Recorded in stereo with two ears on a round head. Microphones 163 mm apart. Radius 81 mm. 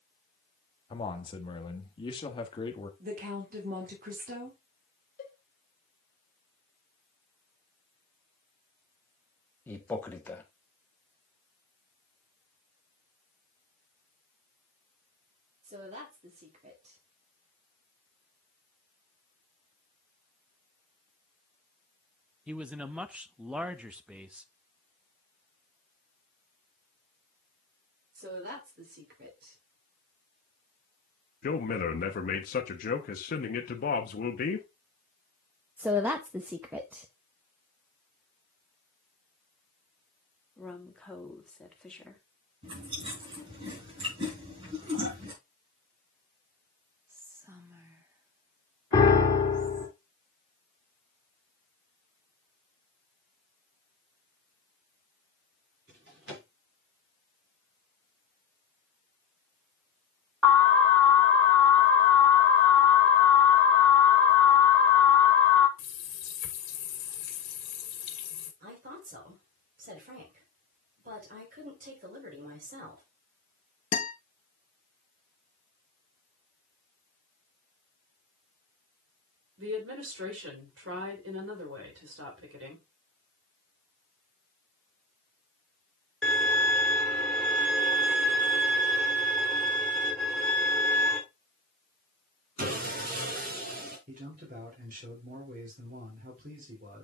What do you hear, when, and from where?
0.9 s a man speaking: 25° left (ahead or behind), 1.3 m
3.0 s a woman speaking: 50° right (ahead or behind), 2.5 m
5.2 s a cowbell: 50° left (ahead or behind), 1.4 m
9.7 s a man speaking: 10° left (ahead or behind), 1.4 m
15.6 s a woman speaking: 35° right (ahead or behind), 2.5 m
22.5 s a man speaking: 5° right (ahead or behind), 0.6 m
28.1 s a woman speaking: 55° right (ahead or behind), 3 m
31.4 s a man speaking: 50° left (ahead or behind), 0.9 m
35.8 s a woman speaking: 10° right (ahead or behind), 0.6 m
40.6 s a woman speaking: 5° left (ahead or behind), 1.7 m
42.6 s chewing: 30° right (ahead or behind), 5 m
47.1 s whispering: 15° right (ahead or behind), 1.7 m
48.9 s a piano: 20° left (ahead or behind), 1.6 m
55.9 s a drawer: 60° right (ahead or behind), 4.5 m
60.4 s an alarm: 10° left (ahead or behind), 1.4 m
65.8 s a running tap: 85° left, 1.9 m
68.6 s a woman speaking: 45° right (ahead or behind), 3.5 m
73.9 s a guitar: 40° left (ahead or behind), 1.2 m
79.6 s a woman speaking: 75° right (ahead or behind), 3.5 m
86.2 s a violin: centre (ahead or behind), 2 m
92.6 s sawing: 50° right (ahead or behind), 2 m
94.1 s a man speaking: 45° right (ahead or behind), 3 m